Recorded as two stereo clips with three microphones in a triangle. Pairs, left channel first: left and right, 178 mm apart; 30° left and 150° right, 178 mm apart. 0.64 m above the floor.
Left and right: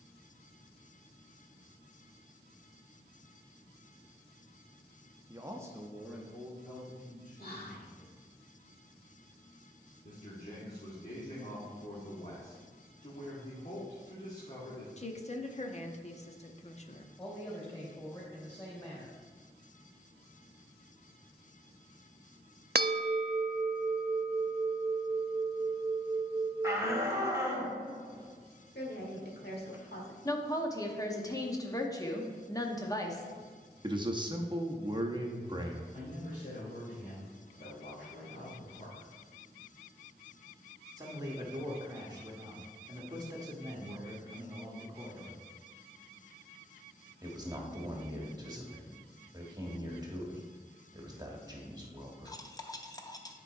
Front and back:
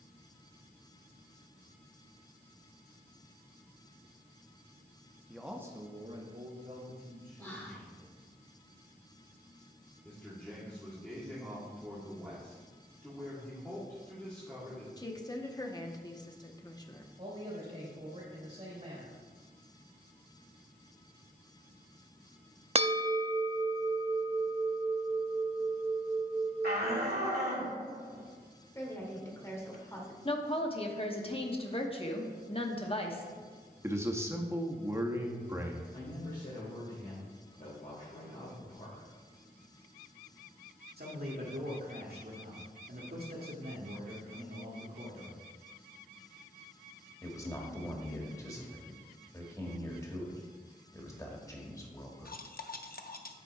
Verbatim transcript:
He also wore an old velveteen shoe. Mister Jenks was gazing off toward the west, to where he hoped to discover the... She extended her hand to the assistant commissioner. All the others came forward in the same manner. Really, I didn't declare so positive. No quality of hers attained to virtue, none to vice. It is a simple, worrying brain. I never said a word to him, but I walked right out of the park. Suddenly, a door crashed went up, and the footsteps of men were heard coming along the corridor. It was not the one he had anticipated. They came near to it. It was that of James Welker.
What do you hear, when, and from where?
5.3 s a man speaking: 45° right, 0.8 m; by 8.1 s 175° left, 2.5 m
7.4 s whispering: 105° left, 1.9 m
10.0 s a man speaking: 110° left, 1.7 m
15.0 s a woman speaking: 85° left, 0.7 m
17.2 s a man speaking: 160° left, 3.5 m
22.8 s a bell: 95° right, 0.6 m
26.6 s a shout: 160° right, 2 m
28.8 s a woman speaking: 105° left, 1.7 m
30.2 s a woman speaking: 40° left, 0.9 m
33.8 s a man speaking: 95° right, 0.8 m
35.9 s a man speaking: 60° left, 2.5 m
41.0 s a man speaking: 155° right, 1.9 m
47.2 s a man speaking: 35° right, 1.3 m
52.2 s cutlery clinking: 25° left, 0.5 m